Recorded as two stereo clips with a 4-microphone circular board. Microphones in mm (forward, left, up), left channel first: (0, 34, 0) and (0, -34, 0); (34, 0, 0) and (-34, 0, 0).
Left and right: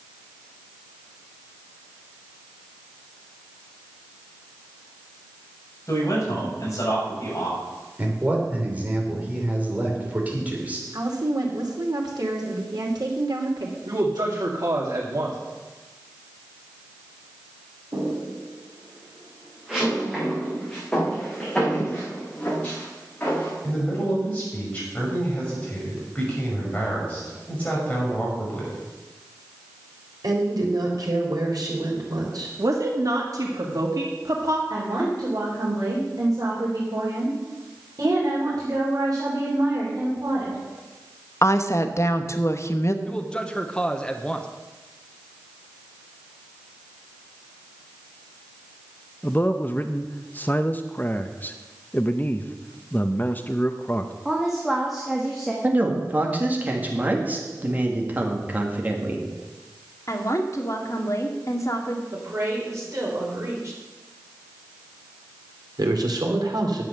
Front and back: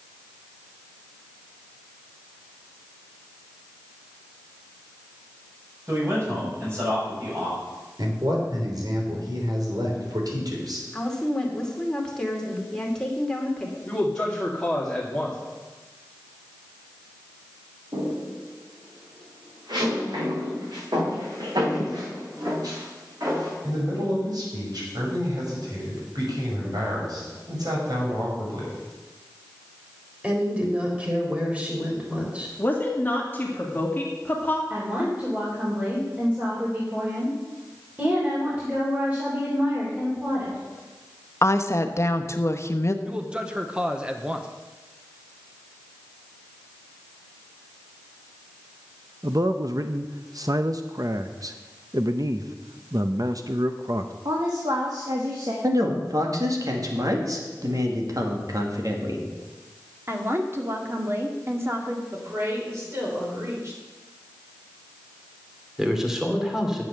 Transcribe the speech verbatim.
So he went home and set off with the awl. And what an example he has left for teachers. Allison went whistling upstairs and began taking down the picture. We will judge her cause at once. In the middle of his speech, Irving hesitated, became embarrassed, and sat down awkwardly. Emmy did not care where she went much. Was it not too provoking, Papa? I want to walk humbly and softly before him, and I want to go where I shall be admired and applauded. I sat down to a humility. We will judge her cause at once. Above was written Silas Craggs, and beneath, the Master of Crocker. On this slouch, as you said. I know foxes catch mice, demanded Tom confidently. I want to walk humbly and softly. The prey is still unreached. There is a solid house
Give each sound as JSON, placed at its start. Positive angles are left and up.
{"t": 5.9, "sound": "a man speaking", "azimuth_deg": 130, "distance_m": 6.5}
{"t": 8.0, "sound": "a man speaking", "azimuth_deg": -155, "distance_m": 3.0}
{"t": 10.9, "sound": "a woman speaking", "azimuth_deg": -80, "distance_m": 2.5}
{"t": 13.9, "sound": "a man speaking", "azimuth_deg": -85, "distance_m": 2.0}
{"t": 17.9, "sound": "footsteps", "azimuth_deg": -145, "distance_m": 4.5}
{"t": 23.6, "sound": "a man speaking", "azimuth_deg": 160, "distance_m": 5.5}
{"t": 30.2, "sound": "a woman speaking", "azimuth_deg": -110, "distance_m": 3.5}
{"t": 32.6, "sound": "a woman speaking", "azimuth_deg": -60, "distance_m": 1.9}
{"t": 34.7, "sound": "a woman speaking", "azimuth_deg": -115, "distance_m": 3.0}
{"t": 41.4, "sound": "a woman speaking", "azimuth_deg": 45, "distance_m": 0.9}
{"t": 43.0, "sound": "a man speaking", "azimuth_deg": 140, "distance_m": 0.8}
{"t": 49.2, "sound": "a man speaking", "azimuth_deg": 150, "distance_m": 0.6}
{"t": 54.2, "sound": "a woman speaking", "azimuth_deg": 180, "distance_m": 1.8}
{"t": 55.6, "sound": "a man speaking", "azimuth_deg": -155, "distance_m": 2.0}
{"t": 60.1, "sound": "a woman speaking", "azimuth_deg": 130, "distance_m": 1.8}
{"t": 62.1, "sound": "a woman speaking", "azimuth_deg": -135, "distance_m": 4.5}
{"t": 65.8, "sound": "a man speaking", "azimuth_deg": -95, "distance_m": 2.5}